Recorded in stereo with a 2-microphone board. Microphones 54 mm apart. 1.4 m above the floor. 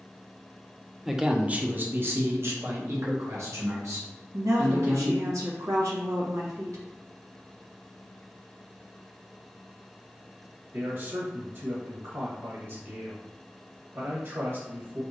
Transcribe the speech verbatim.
Again, she was besieged by eager questioners. "And Nothing," did she she answered, crouching low at my feet. They are certain to have been caught by this gale, but I trust we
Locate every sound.
1.1 s a man speaking: 5° right (ahead or behind), 0.7 m; by 5.2 s 75° right (ahead or behind), 2.5 m
4.3 s a woman speaking: 90° right, 1.5 m
10.7 s a man speaking: 50° right (ahead or behind), 1.8 m